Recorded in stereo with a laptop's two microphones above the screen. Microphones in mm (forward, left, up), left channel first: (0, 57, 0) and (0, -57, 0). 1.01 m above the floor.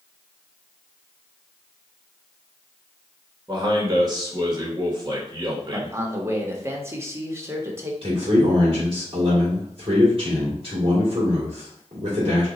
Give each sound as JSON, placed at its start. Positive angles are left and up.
{"t": 3.5, "sound": "a man speaking", "side_deg": -30, "distance_m": 1.0}
{"t": 5.7, "sound": "a man speaking", "side_deg": -20, "distance_m": 1.0}
{"t": 8.0, "sound": "a man speaking", "side_deg": -50, "distance_m": 2.0}